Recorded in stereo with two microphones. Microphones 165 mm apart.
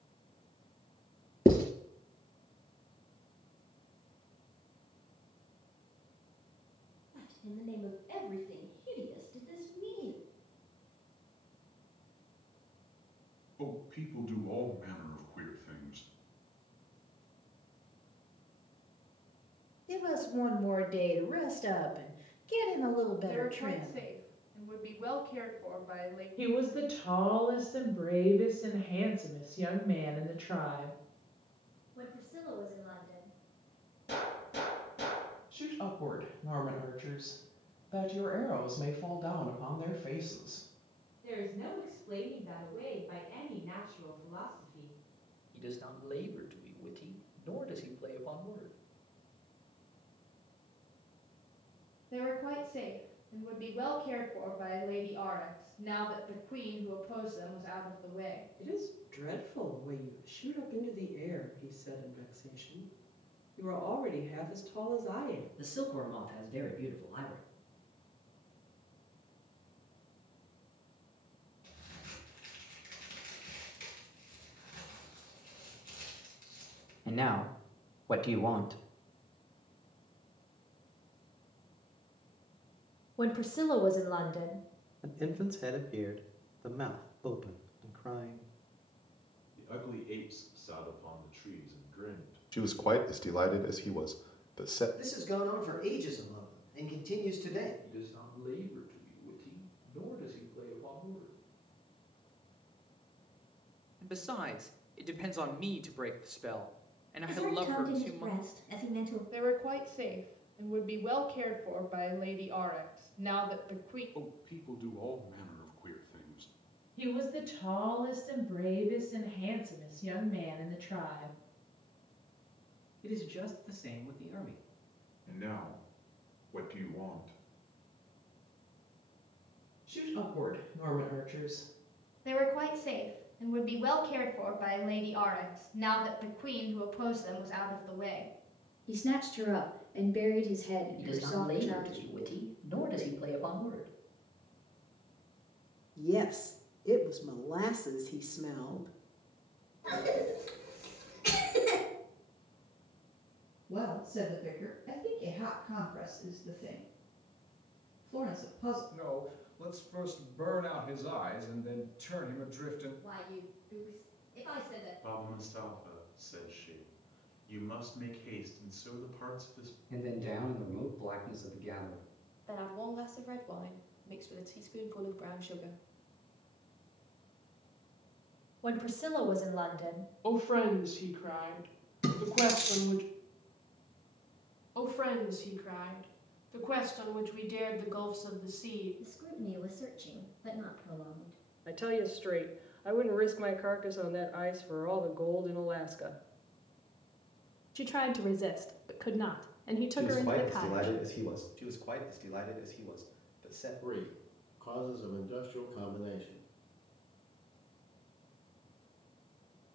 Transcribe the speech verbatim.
What in the name of everything hideous did this mean? Oh, people do all manner of queer things. Give us one more day to rest up and get in a little better They're trim. quite safe and would be well cared for by a lady. He was the tallest and bravest and handsomest young man in the tribe. When Priscilla was in London. Shoot upward, Norman archers, that your arrows may fall down upon their faces. There is no explaining that away by any natural philosophy. He does not labor to be witty, nor does he play upon words. They were quite safe, and would be well cared for by Lady Aurex, now that the queen who opposed them was out of the way. It is dreadful the way you shoot up into the air, he said in vexation. You are already half as tall as I am. The silkworm moth has very beautiful eyebrows. And now, what do you want? When Priscilla was in London. An infant's head appeared, the mouth open and crying. The ugly apes sat upon the trees and grinned. She was quite as delighted as he was, but said, This has gone on for ages in London, and continues today. He does not labor to be witty, nor does he play upon words. And besides, it depends on me to break the spell, and I have loved her too much. As he meant to. They were quite safe, and would be well cared for by Lady Aurex, now that the queen... Oh, people do all manner of queer things. He was the tallest and bravest and handsomest young man in the tribe. It is just the same with the army. And now, what do you want? Shoot upward, Norman archers. They were quite safe, and would be well cared for by Lady Aurex, now that the queen who opposed them was out of the way. He snatched her up and buried his head in her soft charge. He does not labor to be witty, nor does he play upon words. Yes, it was molasses he smelled. Well, said the vicar, I think a hot compress is the thing. Florence looked puzzled. No, let's first burn out his eyes and then turn him adrift and... Why, you goose, if I said that... Baba Mustapha, said she, you must make haste and sow the parts of this... And then down in the remote blackness of the gathering. Then add one glass of red wine, mixed with a teaspoonful of brown sugar. When Priscilla was in London... Oh, friends, he cried, the quest on which... Oh, friends, he cried, the quest on which we dared the gulfs of the sea. The scrutiny was searching, but not prolonged. I tell you straight, I wouldn't risk my carcass on that ice for all the gold in Alaska. She tried to resist, but could not, and he took her into the cottage. She was quite as delighted as he was. She was quite as delighted as he was, but said... Three. Causes of industrial combination.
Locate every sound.
1.4 s writing: 20° left (ahead or behind), 2 m
7.1 s a woman speaking: 55° left (ahead or behind), 1.9 m
13.6 s a man speaking: 70° left (ahead or behind), 3 m
19.9 s a woman speaking: 50° left (ahead or behind), 1.6 m
23.3 s a woman speaking: 70° left (ahead or behind), 3 m
26.4 s a woman speaking: 30° left (ahead or behind), 1.5 m
31.9 s a woman speaking: 65° left (ahead or behind), 4.5 m
34.1 s a gunshot: 80° left, 4 m
35.5 s a woman speaking: 30° left (ahead or behind), 1.9 m
41.2 s a woman speaking: 55° left (ahead or behind), 3 m
45.5 s a man speaking: 40° left (ahead or behind), 1.9 m
52.1 s a woman speaking: 60° left (ahead or behind), 2.5 m
58.6 s a woman speaking: 65° left (ahead or behind), 5 m
65.6 s a man speaking: 50° left (ahead or behind), 5 m
71.6 s a crack: 55° left (ahead or behind), 4 m
77.0 s a man speaking: 25° left (ahead or behind), 1.1 m
83.2 s a woman speaking: 25° left (ahead or behind), 0.8 m
85.0 s a man speaking: 5° right (ahead or behind), 0.8 m
89.6 s a man speaking: 70° left (ahead or behind), 4.5 m
92.5 s a man speaking: 25° left (ahead or behind), 0.9 m
95.0 s a man speaking: 55° left (ahead or behind), 2 m
97.8 s a man speaking: 65° left (ahead or behind), 3.5 m
104.0 s a man speaking: 5° right (ahead or behind), 0.9 m
107.3 s a woman speaking: 50° left (ahead or behind), 4.5 m
109.3 s a woman speaking: 25° right (ahead or behind), 1.1 m
114.2 s a man speaking: 25° left (ahead or behind), 1.2 m
117.0 s a woman speaking: 55° left (ahead or behind), 5 m
123.0 s a man speaking: 70° left (ahead or behind), 3.5 m
125.3 s a man speaking: 70° left (ahead or behind), 4 m
129.9 s a woman speaking: 45° left (ahead or behind), 5 m
132.2 s a woman speaking: 65° left (ahead or behind), 3 m
138.9 s a woman speaking: 70° left (ahead or behind), 4.5 m
141.0 s a man speaking: 50° left (ahead or behind), 2.5 m
146.0 s a woman speaking: 20° left (ahead or behind), 1.3 m
149.8 s a cough: 65° left (ahead or behind), 3.5 m
153.7 s a woman speaking: 40° left (ahead or behind), 4 m
158.9 s a man speaking: 75° left (ahead or behind), 4 m
163.0 s a woman speaking: 60° left (ahead or behind), 4 m
165.0 s a man speaking: 65° left (ahead or behind), 3 m
169.9 s a man speaking: 50° left (ahead or behind), 4 m
172.5 s a woman speaking: 15° left (ahead or behind), 1.7 m
178.6 s a woman speaking: 40° left (ahead or behind), 1.8 m
180.2 s a woman speaking: 40° left (ahead or behind), 1.7 m
182.0 s chewing: 75° left (ahead or behind), 2.5 m
184.8 s a woman speaking: 55° left (ahead or behind), 2.5 m
189.0 s a woman speaking: 75° left (ahead or behind), 4.5 m
191.7 s a woman speaking: 10° right (ahead or behind), 1.0 m
197.8 s a woman speaking: 20° left (ahead or behind), 1.0 m
200.0 s a man speaking: 40° left (ahead or behind), 1.2 m
201.6 s a man speaking: 55° left (ahead or behind), 2 m
203.8 s a man speaking: 30° left (ahead or behind), 1.3 m